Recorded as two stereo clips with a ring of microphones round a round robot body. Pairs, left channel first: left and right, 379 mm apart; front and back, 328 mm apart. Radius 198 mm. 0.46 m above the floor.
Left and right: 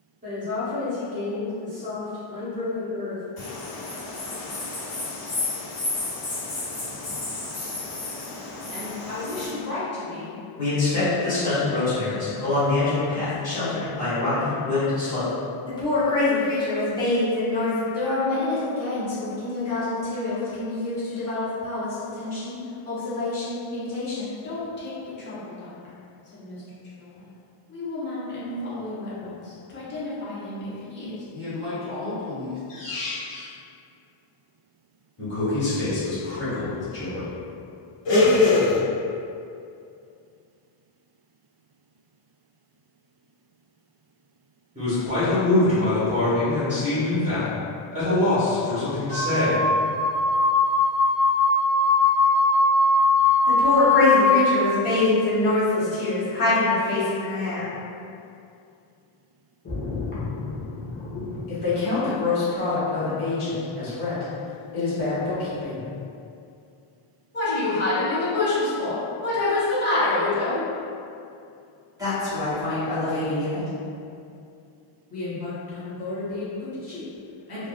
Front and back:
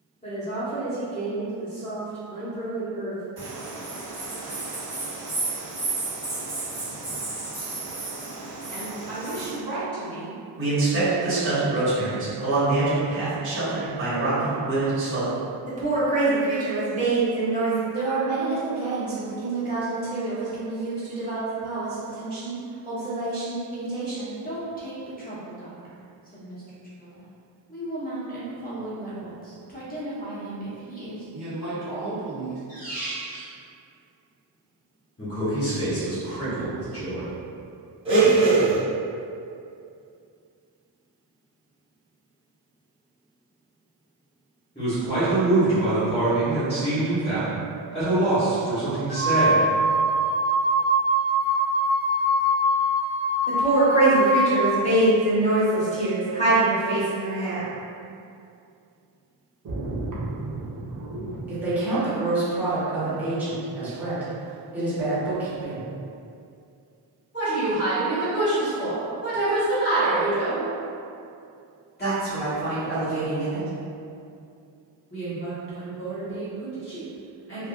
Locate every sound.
0.2 s a woman speaking: 50° right, 1.1 m
3.4 s a bird: 105° left, 1.9 m
8.7 s a woman speaking: 160° right, 1.5 m
10.6 s a man speaking: 150° left, 1.6 m
15.7 s a woman speaking: 155° left, 0.9 m
17.9 s a woman speaking: 125° left, 2.0 m
24.4 s a woman speaking: 50° left, 0.9 m
31.3 s a man speaking: 165° right, 1.9 m
32.7 s a squeak: 115° left, 1.4 m
35.2 s a man speaking: 35° left, 1.3 m
38.0 s a blender: 105° left, 1.3 m
44.8 s a man speaking: 45° right, 1.2 m
49.1 s a flute: 60° left, 0.8 m
53.5 s a woman speaking: 70° left, 1.4 m
59.6 s a splash: 155° left, 0.7 m
61.5 s a woman speaking: 95° left, 1.6 m
67.3 s a woman speaking: 35° left, 1.3 m
72.0 s a woman speaking: 20° right, 1.4 m
75.1 s a woman speaking: 45° left, 1.8 m